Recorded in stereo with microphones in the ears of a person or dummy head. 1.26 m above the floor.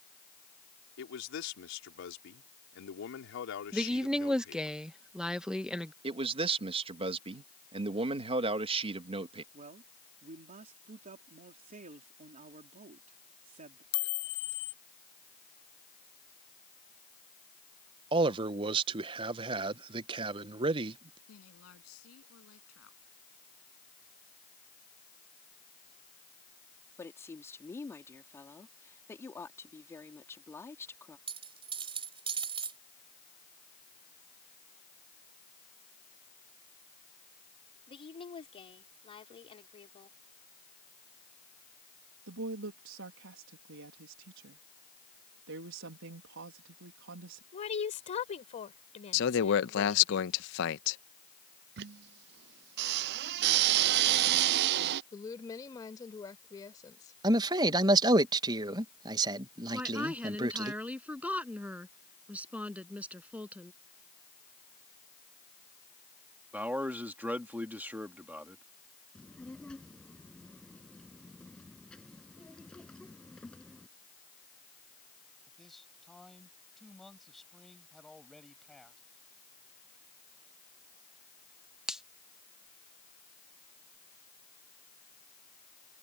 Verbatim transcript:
It was this, Mister Busby, and the woman held out a sheet of notepaper. The evening was gay, lively, and... It was this, Mister Busby, and the woman held out a sheet of notepaper. Well, we must put up more sails on our boat, said... Oliver was to have had the cabin ready. In a large sea or lake trout. But it seems to me, my dear fellow, that you ought to be very much obliged to cross. The evening was gay, lively, and agreeable. The boy looked sarcastically at his teacher. There was something positively condescending. What are you stopping for? Demanded so they were at last going to fight. To lured many minds into acquiescence. I'm afraid I must owe it to you, I said, lightly Why, I had and brutally. entirely forgotten her, responded Mister Fulton. Bowers is dreadfully disturbed about it. I don't know. At this time, two months of spring had already passed.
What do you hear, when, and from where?
1.0 s a man speaking: 75° left (ahead or behind)
3.7 s a woman speaking: 5° right (ahead or behind)
6.0 s a man speaking: 30° right (ahead or behind)
9.5 s a man speaking: 40° right (ahead or behind)
13.9 s a chime: 70° left (ahead or behind)
18.1 s a man speaking: 30° right (ahead or behind)
21.3 s a woman speaking: 85° left
27.0 s a woman speaking: 20° left (ahead or behind)
31.3 s a dropped coin: 25° right (ahead or behind)
37.9 s a woman speaking: 35° left (ahead or behind)
42.3 s a woman speaking: 70° right (ahead or behind)
47.5 s a woman speaking: 45° left (ahead or behind)
49.1 s a man speaking: 65° left (ahead or behind)
51.8 s a squeak: 60° right (ahead or behind)
55.1 s a woman speaking: 20° left (ahead or behind)
57.2 s a man speaking: 25° right (ahead or behind)
59.7 s a woman speaking: 10° right (ahead or behind)
66.5 s a man speaking: 10° right (ahead or behind)
69.2 s a child speaking: 5° left (ahead or behind)
75.5 s a man speaking: centre (ahead or behind)
81.9 s a finger snap: centre (ahead or behind)